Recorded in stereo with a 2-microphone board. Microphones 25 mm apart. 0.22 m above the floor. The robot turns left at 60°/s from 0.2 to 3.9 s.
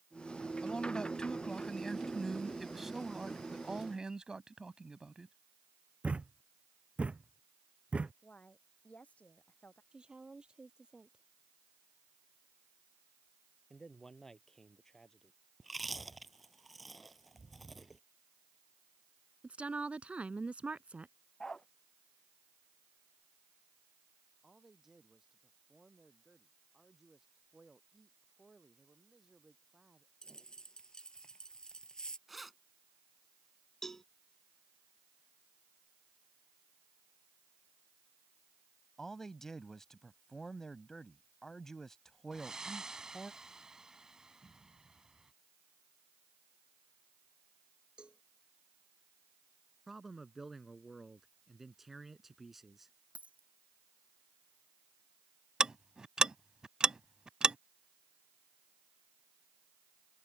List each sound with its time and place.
0.6 s a man speaking: 110° left; by 5.3 s 85° right
6.0 s a thud: 55° right (ahead or behind)
8.2 s a woman speaking: 75° left (ahead or behind)
9.9 s a woman speaking: 40° right (ahead or behind)
13.7 s a man speaking: 15° left (ahead or behind)
15.6 s chewing: centre (ahead or behind)
19.4 s a woman speaking: 60° right (ahead or behind)
21.4 s a dog barking: 25° left (ahead or behind)
24.4 s a man speaking: 15° right (ahead or behind)
30.2 s a dropped coin: 35° left (ahead or behind)
32.3 s keys jangling: centre (ahead or behind)
33.8 s a cowbell: 15° left (ahead or behind)
39.0 s a man speaking: 20° left (ahead or behind)
42.3 s breathing: 25° right (ahead or behind)
48.0 s a cowbell: 45° right (ahead or behind)
49.9 s a man speaking: 10° right (ahead or behind)
53.1 s a dropped coin: 70° right (ahead or behind)
55.6 s ticking: 30° right (ahead or behind)